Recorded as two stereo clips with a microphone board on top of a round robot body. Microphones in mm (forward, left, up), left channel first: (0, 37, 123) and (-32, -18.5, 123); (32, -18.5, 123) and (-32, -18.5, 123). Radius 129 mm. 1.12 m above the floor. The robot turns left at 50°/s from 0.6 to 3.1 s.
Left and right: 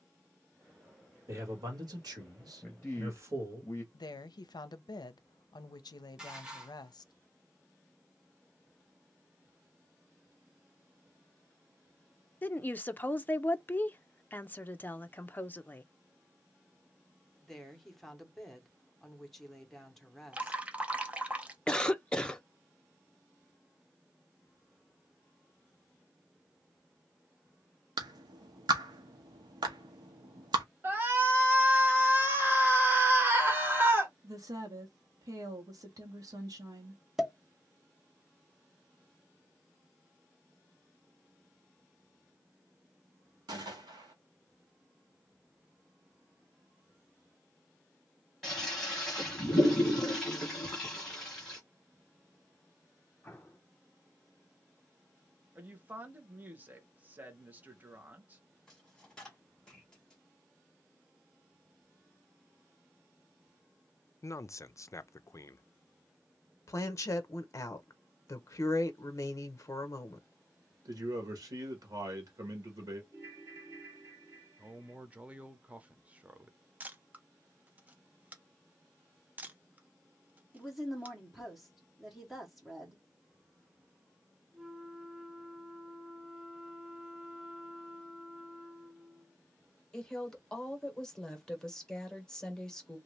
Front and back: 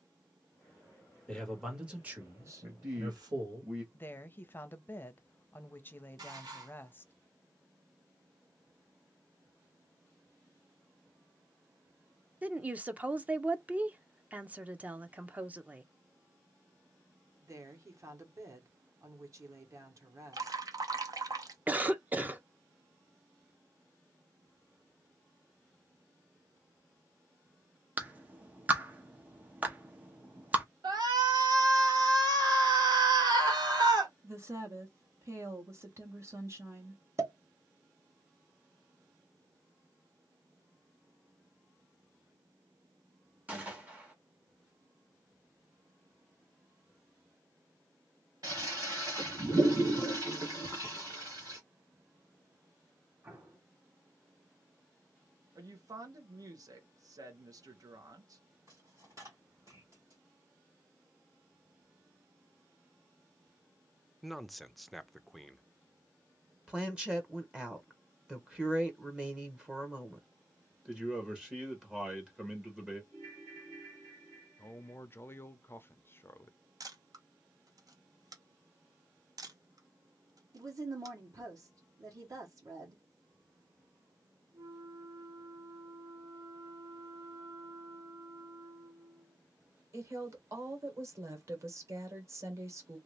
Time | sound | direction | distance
1.3 | a man speaking | 75° right | 1.6 m
2.6 | a man speaking | 145° left | 1.1 m
3.9 | a woman speaking | 60° left | 0.6 m
6.2 | dishes clattering | 165° left | 1.1 m
12.4 | a woman speaking | 120° left | 0.6 m
17.4 | a woman speaking | 145° left | 1.4 m
20.3 | dripping | 170° left | 0.9 m
21.7 | a cough | 130° left | 0.8 m
28.0 | a clap | 110° right | 0.7 m
30.8 | a shout | 175° right | 1.8 m
34.2 | a woman speaking | 135° right | 1.3 m
37.2 | a pop | 155° left | 1.1 m
43.5 | a gunshot | 110° right | 1.2 m
48.4 | a toilet flushing | 145° left | 1.1 m
53.2 | an explosion | 125° left | 1.4 m
55.5 | a woman speaking | straight behind | 1.3 m
58.7 | a dropped coin | 135° left | 0.5 m
64.2 | a man speaking | 90° left | 0.5 m
66.7 | a woman speaking | 105° left | 0.7 m
70.8 | a man speaking | 100° right | 1.1 m
73.1 | a ringtone | 175° right | 2 m
74.6 | a man speaking | 50° right | 0.7 m
76.8 | a camera shutter | 175° left | 1.1 m
80.5 | a woman speaking | 155° left | 1.4 m
84.5 | a flute | 160° left | 0.7 m
89.9 | a woman speaking | 140° left | 1.5 m